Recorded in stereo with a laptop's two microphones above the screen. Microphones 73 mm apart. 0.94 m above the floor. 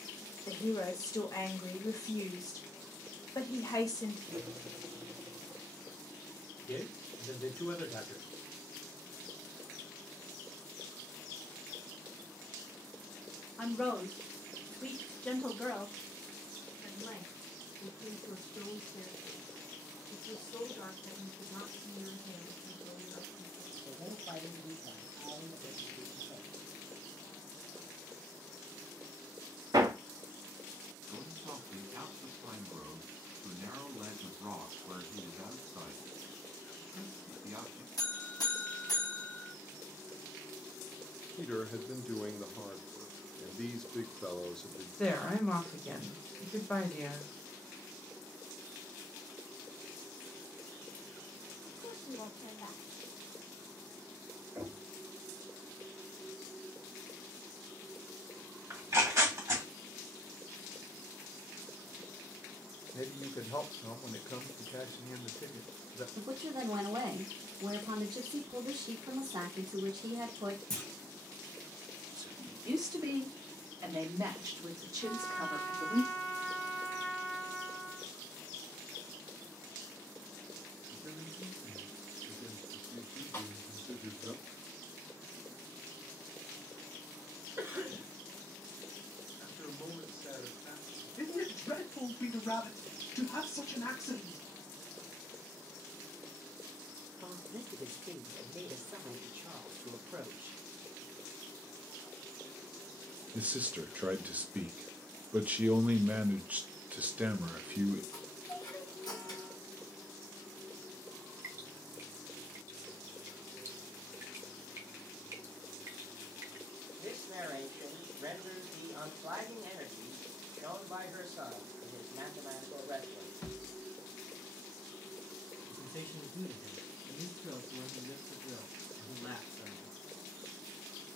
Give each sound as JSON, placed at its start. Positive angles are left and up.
{"t": 0.5, "sound": "a woman speaking", "side_deg": 55, "distance_m": 1.1}
{"t": 4.3, "sound": "cutlery clinking", "side_deg": -35, "distance_m": 0.6}
{"t": 6.6, "sound": "a man speaking", "side_deg": 30, "distance_m": 0.7}
{"t": 13.6, "sound": "a woman speaking", "side_deg": 15, "distance_m": 0.8}
{"t": 16.8, "sound": "a woman speaking", "side_deg": 60, "distance_m": 1.1}
{"t": 23.7, "sound": "a man speaking", "side_deg": 20, "distance_m": 1.2}
{"t": 29.7, "sound": "hammering", "side_deg": -60, "distance_m": 0.5}
{"t": 31.1, "sound": "a man speaking", "side_deg": -40, "distance_m": 1.8}
{"t": 38.0, "sound": "a buzzer", "side_deg": 60, "distance_m": 1.0}
{"t": 41.4, "sound": "a man speaking", "side_deg": 5, "distance_m": 0.6}
{"t": 45.0, "sound": "a woman speaking", "side_deg": 15, "distance_m": 1.0}
{"t": 51.6, "sound": "a woman speaking", "side_deg": 80, "distance_m": 1.1}
{"t": 54.5, "sound": "knocking", "side_deg": -50, "distance_m": 1.4}
{"t": 58.7, "sound": "tearing paper", "side_deg": -50, "distance_m": 1.6}
{"t": 62.9, "sound": "a man speaking", "side_deg": 50, "distance_m": 0.9}
{"t": 66.2, "sound": "a woman speaking", "side_deg": -75, "distance_m": 1.2}
{"t": 70.7, "sound": "a clunk", "side_deg": 10, "distance_m": 1.2}
{"t": 72.2, "sound": "a woman speaking", "side_deg": -60, "distance_m": 1.5}
{"t": 75.0, "sound": "a trumpet", "side_deg": 10, "distance_m": 0.6}
{"t": 80.9, "sound": "a man speaking", "side_deg": -60, "distance_m": 1.6}
{"t": 83.3, "sound": "a snare drum", "side_deg": 40, "distance_m": 1.6}
{"t": 87.6, "sound": "a cough", "side_deg": -30, "distance_m": 0.9}
{"t": 89.4, "sound": "a man speaking", "side_deg": 40, "distance_m": 0.9}
{"t": 91.2, "sound": "a man speaking", "side_deg": 45, "distance_m": 1.1}
{"t": 97.2, "sound": "a woman speaking", "side_deg": -30, "distance_m": 1.1}
{"t": 103.3, "sound": "a man speaking", "side_deg": -20, "distance_m": 0.5}
{"t": 108.1, "sound": "a chime", "side_deg": 80, "distance_m": 1.1}
{"t": 111.4, "sound": "dripping", "side_deg": -45, "distance_m": 1.5}
{"t": 117.0, "sound": "a man speaking", "side_deg": -50, "distance_m": 1.3}
{"t": 123.4, "sound": "a thud", "side_deg": 45, "distance_m": 0.7}
{"t": 125.7, "sound": "a man speaking", "side_deg": 35, "distance_m": 1.7}